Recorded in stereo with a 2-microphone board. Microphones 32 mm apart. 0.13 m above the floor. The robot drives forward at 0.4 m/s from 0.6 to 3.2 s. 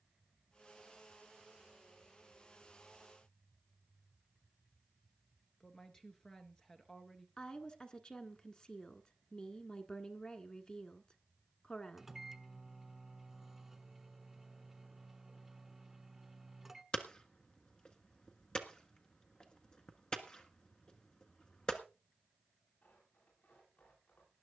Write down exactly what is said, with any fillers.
But my two friends had already... I was as a gem concealed, me my burning ray revealed. Koran.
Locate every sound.
5.6 s a woman speaking: 20° left (ahead or behind), 1.8 m
7.4 s a woman speaking: 30° left (ahead or behind), 1.3 m
12.0 s a microwave: 10° right (ahead or behind), 0.9 m
16.9 s hammering: 25° left (ahead or behind), 1.5 m
22.8 s tearing paper: 80° left, 9.5 m